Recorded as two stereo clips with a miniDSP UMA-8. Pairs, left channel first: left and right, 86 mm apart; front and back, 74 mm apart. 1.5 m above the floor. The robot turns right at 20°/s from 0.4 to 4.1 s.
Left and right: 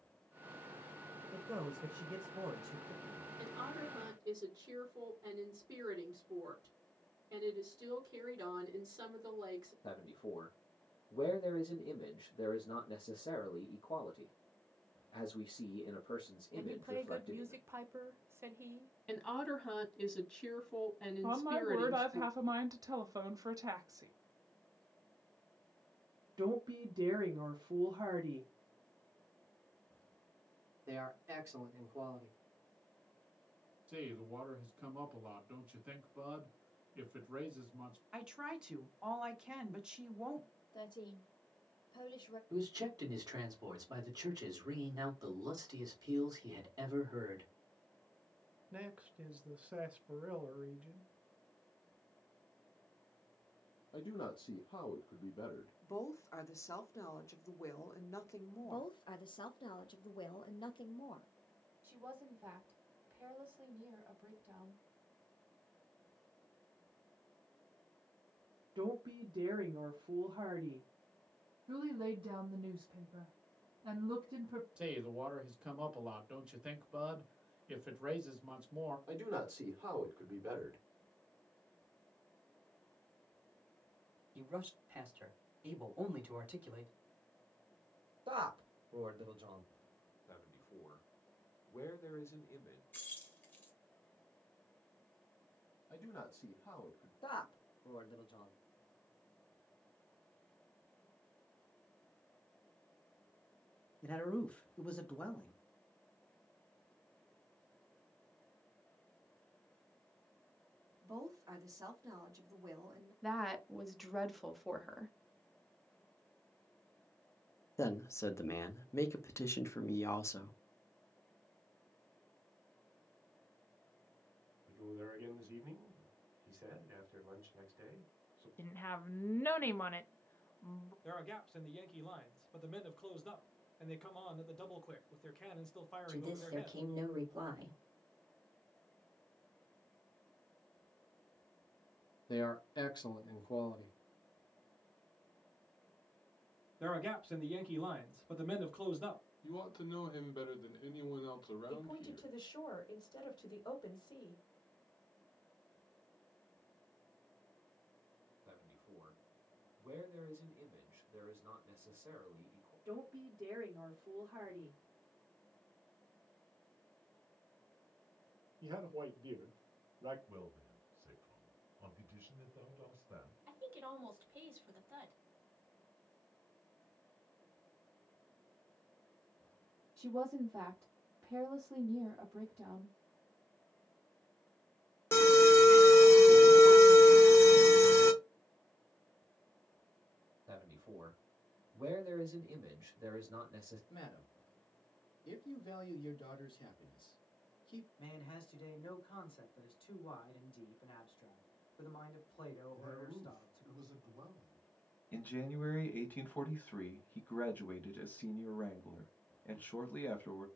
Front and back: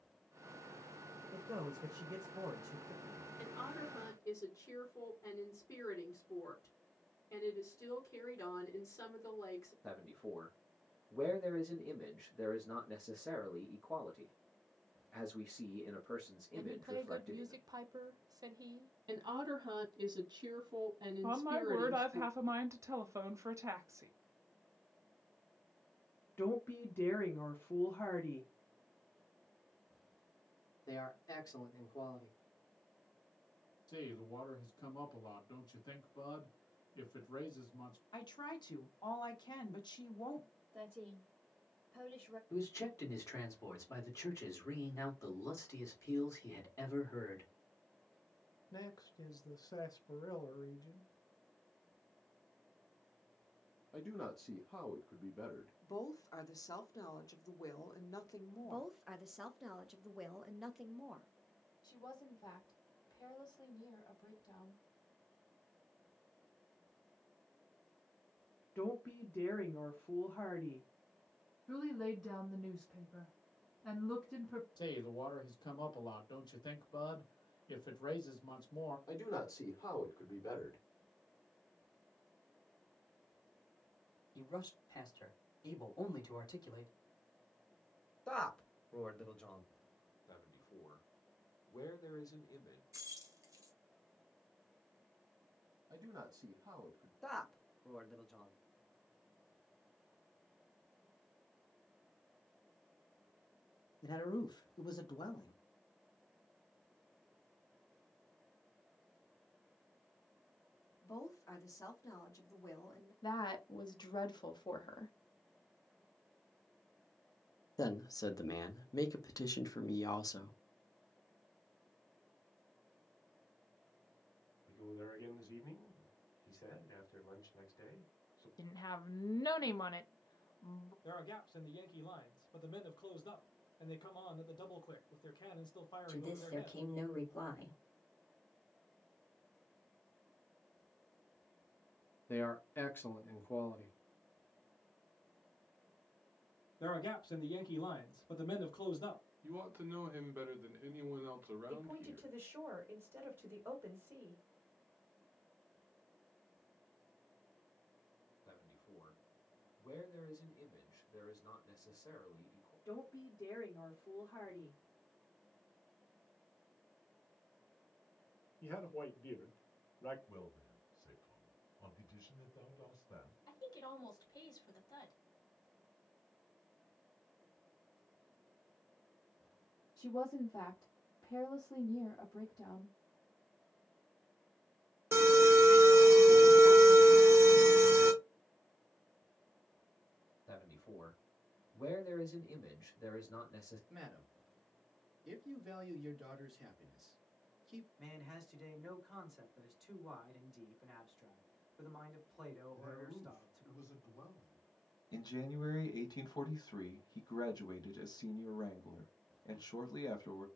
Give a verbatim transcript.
It goes if she gets bored too quickly. An otter hunt is a cheerful and inspiriting sport, and it is still carried on in some of the lakes. seventy-four. Where there is an image, there is not necessarily equality, as we see in a person's image. And you play a good music, Piper, said he. An otter hunt is a cheerful and inspiriting sport. On my word, I've half a mind to telephone for a taxi. Don't be daring or foolhardy. They are excellent in quality. Say, the water has come up a lot, don't you think, Bud? If it raises much... I try to, all I can, but she won't. thirteen. Polish... He was checked in his transports by the churches ringing out the lustiest peals he had ever heard. Next is the sarsaparilla region. I do not see how it could be bettered. Both are the self-knowledge of the will and nothing more. Both are the self-knowledge of the will and nothing more. She was, in fact, perilously near a breakdown. Don't be daring or foolhardy. Julie laid down the newspaper and looked in per- Say, the water has come up a lot, don't you think, Bud? If it raises much more... I do not see how it could be bettered. He rushed past her, able only to articulate. Stop! Roared Little John. seventy-four. Where there is an image... I do not see how it could... Stop! Roared Little John. It had a roof. It was a dwelling. Both are the self-knowledge of the will and... That was dreadful for her. Then, said the man, make a petition for me also. You go there again this evening, he said, after lunch next day. So didn't have no name on it. There are gaps in the Yankee lines, but the men have closed up, and they come on at the double quick with their cannons still firing over their heads. To this there came no reply. They are excellent in quality. There are gaps in the Yankee lines, but the men have closed up. You ought to know him better than anyone else around. He pointed here to the shore instead of to the open sea. seventy-four. Where there is an image, there is not necessarily equal. Don't be daring or foolhardy. He had a white beard. Like well then, said Paul. On petition that thou dost stand. I think it almost pays for the thud. She was, in fact, perilously near a breakdown. seventy-four. Where there is an image, there is not necessary. Madam, if you value your daughter's happiness, keep... Man has today no concept that is too wide and deep and abstract for the mind of Plato or Aristotle. It was a dwelling. In January eighteen forty-three, he graduated as senior wrangler, and shortly afterward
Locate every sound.
1.3 s a man speaking: 150° right, 0.8 m; by 3.3 s 110° right, 0.8 m
3.4 s a woman speaking: 60° right, 2.5 m; by 9.7 s 45° right, 2.5 m
9.8 s a man speaking: 85° left, 0.7 m
16.6 s a woman speaking: 150° right, 0.6 m
19.1 s a woman speaking: 170° left, 0.9 m
21.2 s a woman speaking: 135° right, 0.6 m
26.4 s a woman speaking: 60° right, 0.7 m
30.9 s a man speaking: 35° right, 1.6 m
33.9 s a man speaking: 15° right, 1.8 m
38.1 s a woman speaking: 10° right, 1.0 m
40.7 s a woman speaking: 115° left, 1.1 m
42.5 s a man speaking: 45° right, 1.8 m
48.7 s a man speaking: 15° right, 0.7 m
53.9 s a man speaking: 90° left, 0.6 m
55.8 s a woman speaking: 35° left, 0.8 m
58.6 s a woman speaking: 95° left, 0.5 m
61.8 s a woman speaking: 25° right, 1.9 m
68.8 s a woman speaking: 65° right, 0.7 m
71.7 s a woman speaking: 85° right, 1.3 m
74.8 s a man speaking: 10° right, 1.3 m
79.1 s a man speaking: 40° right, 1.9 m
84.3 s a man speaking: 25° right, 1.7 m
88.3 s a man speaking: 75° right, 1.1 m
90.3 s a man speaking: 30° left, 0.9 m
92.9 s keys jangling: 155° left, 0.9 m
95.9 s a man speaking: 150° left, 1.2 m
97.2 s a man speaking: 85° left, 0.8 m
104.0 s a man speaking: 15° left, 0.7 m
111.0 s a woman speaking: 40° right, 1.2 m
113.2 s a woman speaking: straight ahead, 0.8 m
117.8 s a man speaking: 35° left, 0.7 m
124.7 s a man speaking: 35° right, 2 m
128.6 s a woman speaking: 25° left, 0.5 m
131.0 s a man speaking: 5° left, 1.0 m
136.1 s a woman speaking: 45° right, 1.9 m
142.3 s a man speaking: 60° left, 0.8 m
146.8 s a man speaking: 10° right, 1.0 m
149.4 s a man speaking: 120° left, 1.1 m
151.7 s a woman speaking: 125° left, 1.6 m
158.4 s a man speaking: 30° right, 2.5 m
162.8 s a woman speaking: 45° right, 1.7 m
168.6 s a man speaking: 60° right, 1.3 m
170.3 s a man speaking: 35° right, 2.5 m
173.5 s a woman speaking: 30° right, 1.9 m
180.0 s a woman speaking: 30° right, 1.2 m
185.1 s an alarm: 140° left, 0.9 m
190.5 s a man speaking: 40° right, 2.5 m
193.9 s a man speaking: 95° left, 1.4 m
198.0 s a man speaking: 95° left, 1.6 m
202.7 s a man speaking: 50° right, 1.5 m
205.1 s a man speaking: 20° left, 1.1 m